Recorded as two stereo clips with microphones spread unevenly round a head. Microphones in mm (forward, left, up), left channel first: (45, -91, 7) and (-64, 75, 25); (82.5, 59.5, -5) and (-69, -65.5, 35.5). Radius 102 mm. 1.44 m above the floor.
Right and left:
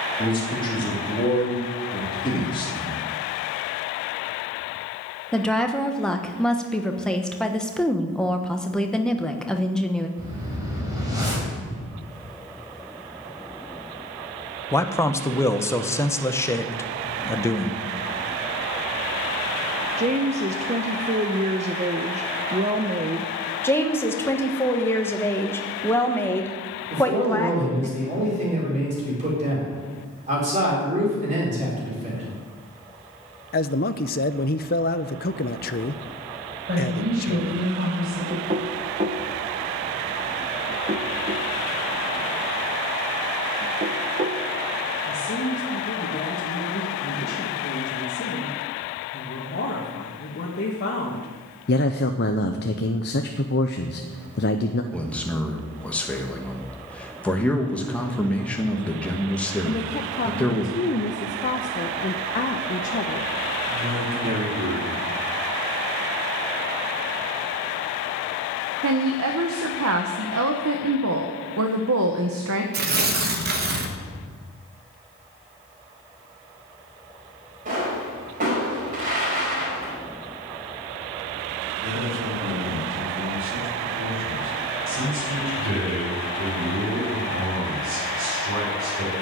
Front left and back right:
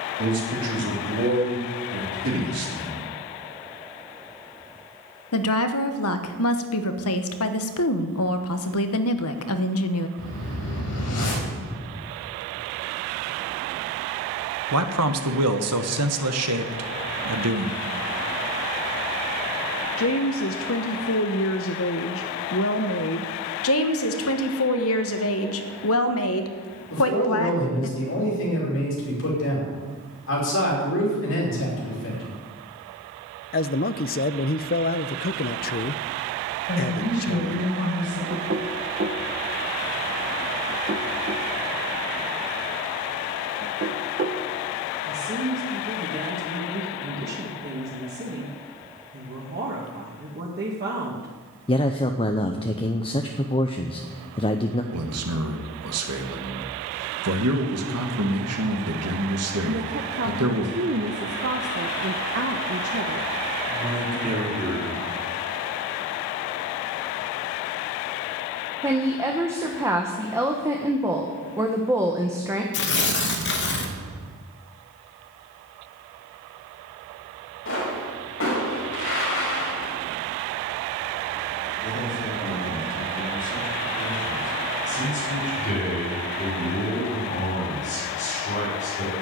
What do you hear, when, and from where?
0.2 s a man speaking: 125° right, 3 m
5.3 s a woman speaking: 30° left, 1.1 m
10.2 s a whoosh: 50° left, 4 m
14.7 s a man speaking: 135° right, 1.0 m
20.0 s a woman speaking: 70° left, 0.7 m
23.6 s a woman speaking: 25° left, 1.3 m
26.9 s a man speaking: 65° left, 5 m
33.5 s a man speaking: 10° right, 0.5 m
36.7 s a woman speaking: 75° left, 6.5 m
38.3 s knocking: 175° left, 0.9 m
45.0 s a woman speaking: 95° right, 2 m
51.7 s a man speaking: 20° right, 0.7 m
54.9 s a man speaking: 140° right, 1.4 m
59.6 s a woman speaking: 110° right, 0.8 m
63.7 s a man speaking: 165° left, 3.5 m
68.8 s a woman speaking: 145° left, 1.1 m
72.7 s tearing paper: 80° left, 1.3 m
77.7 s a pop: 70° left, 6 m
81.8 s a man speaking: 90° left, 3.5 m
84.9 s a man speaking: 95° left, 6 m